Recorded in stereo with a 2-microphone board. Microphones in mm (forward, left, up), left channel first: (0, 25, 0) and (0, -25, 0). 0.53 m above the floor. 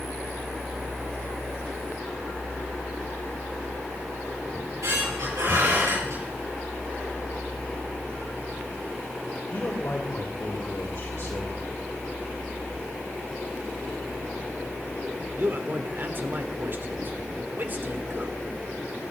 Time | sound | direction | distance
4.5 | a squeak | 70° right (ahead or behind) | 7.5 m
9.5 | a man speaking | 55° left (ahead or behind) | 2.5 m
15.4 | a man speaking | 40° right (ahead or behind) | 1.4 m